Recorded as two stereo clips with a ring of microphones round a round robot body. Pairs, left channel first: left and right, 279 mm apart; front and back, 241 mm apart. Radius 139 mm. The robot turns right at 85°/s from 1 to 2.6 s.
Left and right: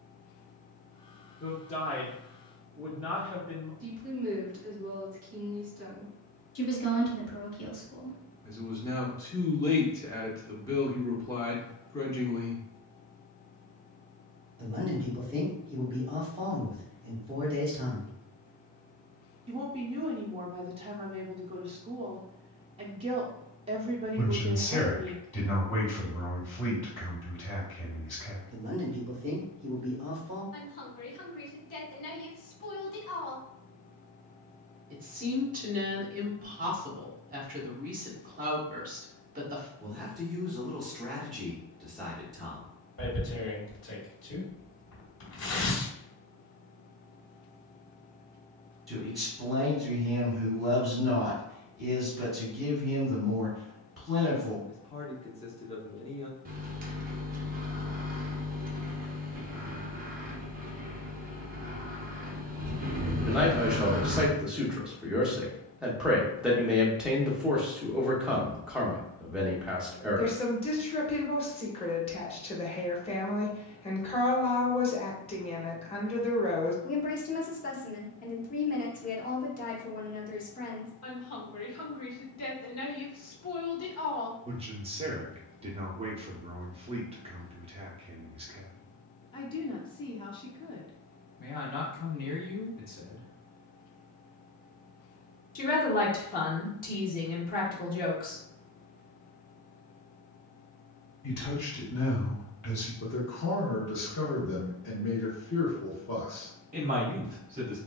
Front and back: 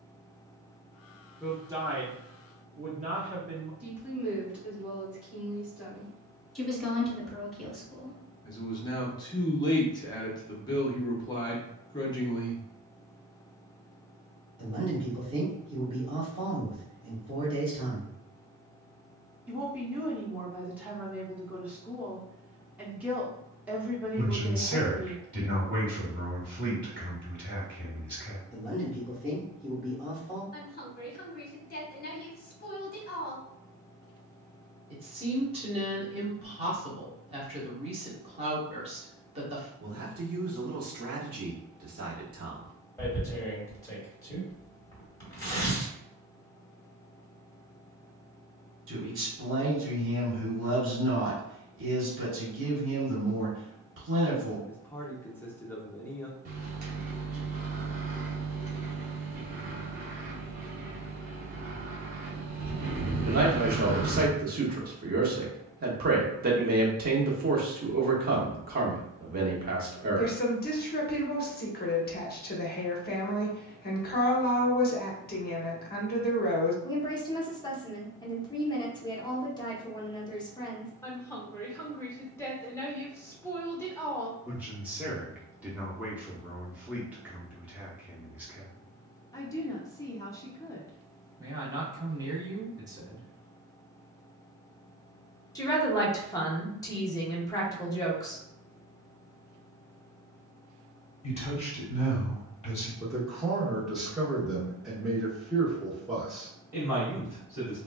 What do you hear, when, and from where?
1.4 s a man speaking: 90° left, 0.9 m; by 3.7 s 165° right, 0.9 m
3.8 s a woman speaking: 100° right, 1.3 m
6.5 s a woman speaking: 90° left, 1.7 m
8.4 s a man speaking: 35° left, 0.7 m
14.6 s a man speaking: 140° right, 1.1 m
19.5 s a woman speaking: 110° right, 0.7 m
24.2 s a man speaking: 120° left, 1.8 m
28.5 s a man speaking: 90° right, 0.9 m
30.5 s a woman speaking: 40° left, 1.3 m
34.9 s a woman speaking: 130° right, 0.9 m
39.8 s a man speaking: straight behind, 0.9 m
43.0 s tearing paper: 75° left, 1.6 m
48.9 s a man speaking: straight behind, 1.8 m
54.7 s a man speaking: 70° left, 0.7 m
56.5 s a microwave: 135° right, 0.6 m
63.3 s a man speaking: 175° right, 0.8 m
70.2 s a woman speaking: 30° left, 0.8 m
76.8 s a woman speaking: 60° left, 0.8 m
81.0 s a woman speaking: 80° left, 1.3 m
84.5 s a man speaking: 105° right, 0.6 m
89.3 s a woman speaking: 50° left, 0.6 m
91.4 s a man speaking: 115° left, 1.0 m
95.5 s a woman speaking: 65° left, 1.0 m
101.2 s a man speaking: 55° left, 1.6 m
103.0 s a man speaking: 90° left, 1.0 m
106.7 s a man speaking: 110° right, 1.4 m